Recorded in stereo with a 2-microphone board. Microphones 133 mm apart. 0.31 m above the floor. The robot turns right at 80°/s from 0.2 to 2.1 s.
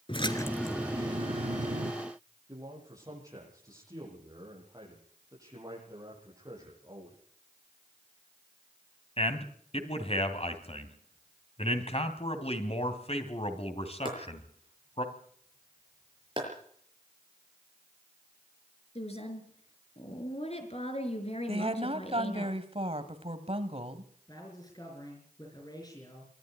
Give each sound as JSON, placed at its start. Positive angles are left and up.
{"t": 0.1, "sound": "a splash", "azimuth_deg": 140, "distance_m": 1.6}
{"t": 2.5, "sound": "a man speaking", "side_deg": -25, "distance_m": 9.5}
{"t": 9.2, "sound": "a man speaking", "side_deg": 50, "distance_m": 2.5}
{"t": 14.1, "sound": "chopping", "side_deg": -40, "distance_m": 7.0}
{"t": 18.9, "sound": "a woman speaking", "side_deg": 50, "distance_m": 4.5}
{"t": 21.5, "sound": "a woman speaking", "side_deg": -50, "distance_m": 1.9}
{"t": 24.3, "sound": "a man speaking", "side_deg": 30, "distance_m": 5.0}